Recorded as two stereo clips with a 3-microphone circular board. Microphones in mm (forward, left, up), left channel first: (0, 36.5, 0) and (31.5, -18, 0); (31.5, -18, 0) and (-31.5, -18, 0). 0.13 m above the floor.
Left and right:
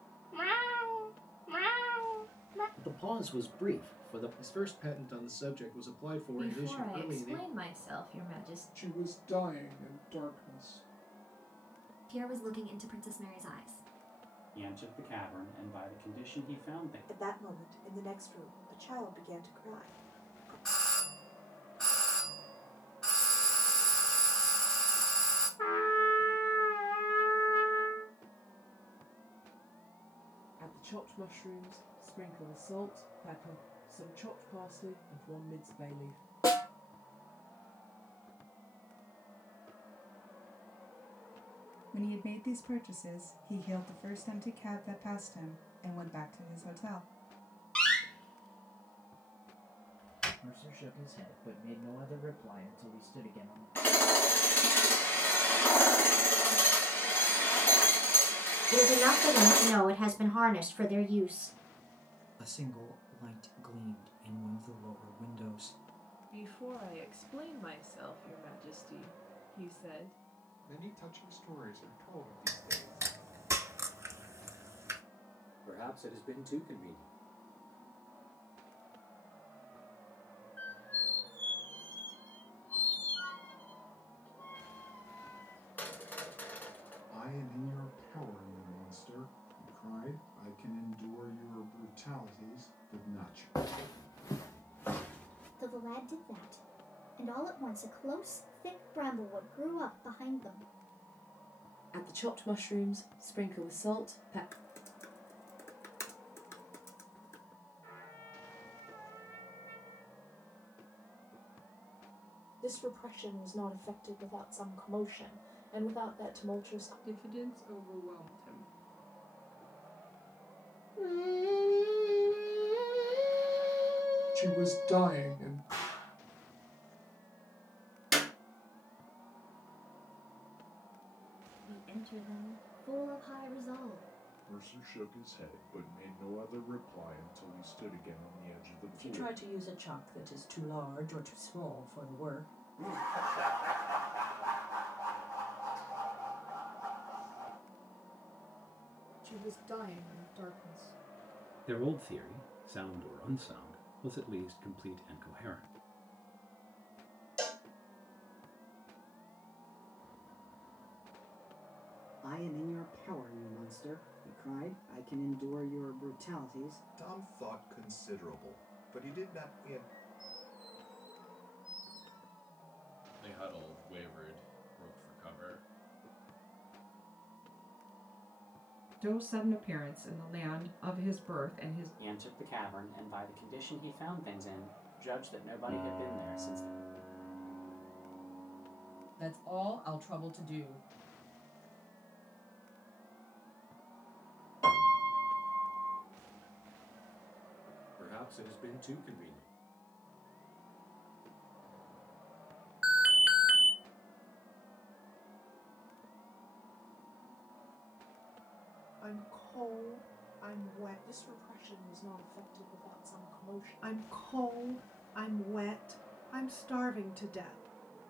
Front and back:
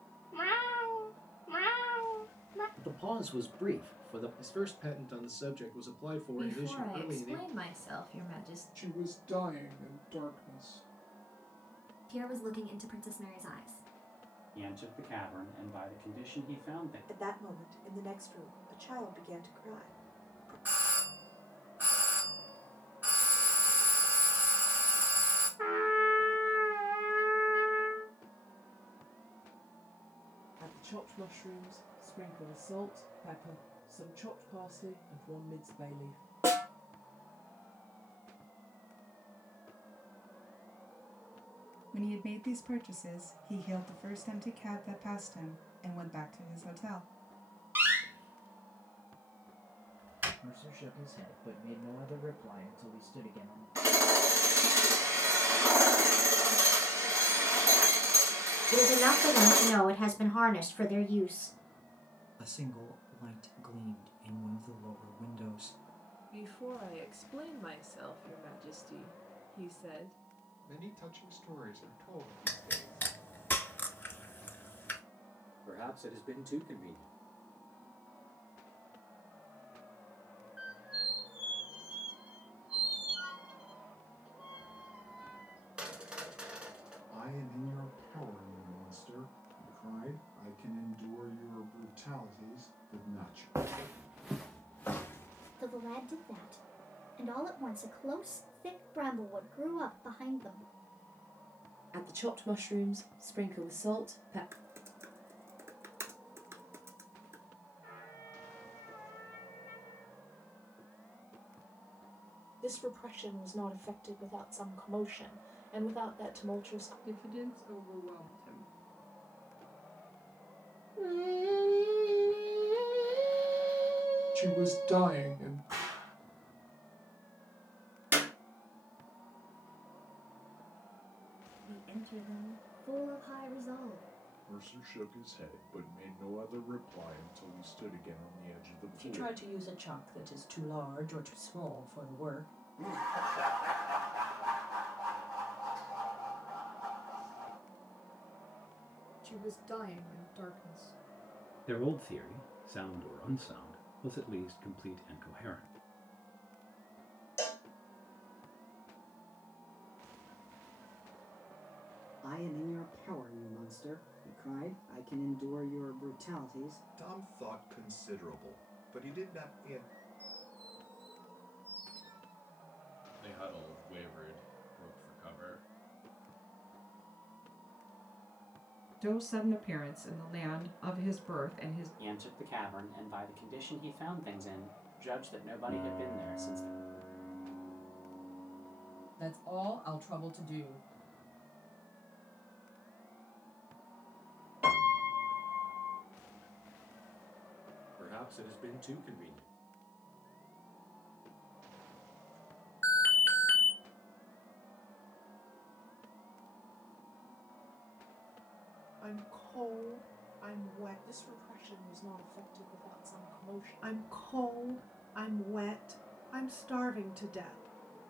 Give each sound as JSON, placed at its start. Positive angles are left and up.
{"t": 0.3, "sound": "a cat meowing", "azimuth_deg": 50, "distance_m": 1.2}
{"t": 2.8, "sound": "a man speaking", "azimuth_deg": 140, "distance_m": 1.2}
{"t": 4.4, "sound": "a man speaking", "azimuth_deg": 125, "distance_m": 1.6}
{"t": 6.4, "sound": "a woman speaking", "azimuth_deg": -70, "distance_m": 1.5}
{"t": 8.8, "sound": "a woman speaking", "azimuth_deg": 120, "distance_m": 2.5}
{"t": 12.1, "sound": "a woman speaking", "azimuth_deg": -120, "distance_m": 1.7}
{"t": 14.6, "sound": "a man speaking", "azimuth_deg": 115, "distance_m": 2.0}
{"t": 17.1, "sound": "a woman speaking", "azimuth_deg": 125, "distance_m": 3.0}
{"t": 20.6, "sound": "a doorbell", "azimuth_deg": -170, "distance_m": 1.6}
{"t": 25.6, "sound": "a trumpet", "azimuth_deg": 130, "distance_m": 1.8}
{"t": 30.6, "sound": "a woman speaking", "azimuth_deg": 155, "distance_m": 2.0}
{"t": 36.4, "sound": "a snare drum", "azimuth_deg": 135, "distance_m": 1.3}
{"t": 41.9, "sound": "a woman speaking", "azimuth_deg": 90, "distance_m": 2.0}
{"t": 47.8, "sound": "a door slam", "azimuth_deg": 180, "distance_m": 0.9}
{"t": 50.4, "sound": "a man speaking", "azimuth_deg": 160, "distance_m": 1.8}
{"t": 53.8, "sound": "hammering", "azimuth_deg": 160, "distance_m": 1.8}
{"t": 58.7, "sound": "a woman speaking", "azimuth_deg": -25, "distance_m": 1.4}
{"t": 62.4, "sound": "a man speaking", "azimuth_deg": -130, "distance_m": 1.1}
{"t": 66.3, "sound": "a woman speaking", "azimuth_deg": 85, "distance_m": 1.1}
{"t": 70.7, "sound": "a man speaking", "azimuth_deg": 130, "distance_m": 2.5}
{"t": 72.5, "sound": "a pop", "azimuth_deg": -50, "distance_m": 0.8}
{"t": 75.7, "sound": "a man speaking", "azimuth_deg": 125, "distance_m": 3.5}
{"t": 80.6, "sound": "a squeak", "azimuth_deg": 120, "distance_m": 0.7}
{"t": 87.1, "sound": "a man speaking", "azimuth_deg": 125, "distance_m": 1.7}
{"t": 93.5, "sound": "footsteps", "azimuth_deg": 140, "distance_m": 0.7}
{"t": 95.6, "sound": "a woman speaking", "azimuth_deg": 120, "distance_m": 3.0}
{"t": 101.9, "sound": "a woman speaking", "azimuth_deg": 140, "distance_m": 1.9}
{"t": 104.5, "sound": "typing on a keyboard", "azimuth_deg": 150, "distance_m": 0.7}
{"t": 107.8, "sound": "a trumpet", "azimuth_deg": 135, "distance_m": 3.0}
{"t": 112.6, "sound": "a woman speaking", "azimuth_deg": 125, "distance_m": 3.0}
{"t": 117.0, "sound": "a woman speaking", "azimuth_deg": -155, "distance_m": 1.1}
{"t": 121.0, "sound": "singing", "azimuth_deg": 120, "distance_m": 2.5}
{"t": 124.3, "sound": "a woman speaking", "azimuth_deg": 120, "distance_m": 3.5}
{"t": 125.7, "sound": "a gunshot", "azimuth_deg": 145, "distance_m": 3.0}
{"t": 128.1, "sound": "a clap", "azimuth_deg": -150, "distance_m": 1.2}
{"t": 131.7, "sound": "a woman speaking", "azimuth_deg": -175, "distance_m": 1.4}
{"t": 134.5, "sound": "a man speaking", "azimuth_deg": 125, "distance_m": 3.5}
{"t": 138.9, "sound": "a woman speaking", "azimuth_deg": 130, "distance_m": 3.0}
{"t": 142.8, "sound": "laughter", "azimuth_deg": 135, "distance_m": 2.5}
{"t": 149.2, "sound": "a woman speaking", "azimuth_deg": -85, "distance_m": 1.3}
{"t": 151.7, "sound": "a man speaking", "azimuth_deg": -45, "distance_m": 1.3}
{"t": 157.4, "sound": "a cowbell", "azimuth_deg": 45, "distance_m": 1.3}
{"t": 162.2, "sound": "a man speaking", "azimuth_deg": 105, "distance_m": 2.0}
{"t": 167.0, "sound": "a man speaking", "azimuth_deg": 135, "distance_m": 1.8}
{"t": 169.9, "sound": "a squeak", "azimuth_deg": 125, "distance_m": 2.0}
{"t": 173.2, "sound": "a man speaking", "azimuth_deg": -140, "distance_m": 1.2}
{"t": 179.0, "sound": "a woman speaking", "azimuth_deg": -85, "distance_m": 1.6}
{"t": 182.0, "sound": "a man speaking", "azimuth_deg": 145, "distance_m": 3.5}
{"t": 185.7, "sound": "a piano", "azimuth_deg": 20, "distance_m": 1.8}
{"t": 189.2, "sound": "a woman speaking", "azimuth_deg": 50, "distance_m": 1.8}
{"t": 194.6, "sound": "a piano", "azimuth_deg": 120, "distance_m": 2.5}
{"t": 198.0, "sound": "a man speaking", "azimuth_deg": 130, "distance_m": 1.6}
{"t": 202.8, "sound": "an alarm", "azimuth_deg": 10, "distance_m": 1.9}
{"t": 209.0, "sound": "a woman speaking", "azimuth_deg": 120, "distance_m": 3.0}
{"t": 211.1, "sound": "a woman speaking", "azimuth_deg": 135, "distance_m": 3.5}
{"t": 213.8, "sound": "a woman speaking", "azimuth_deg": 130, "distance_m": 1.5}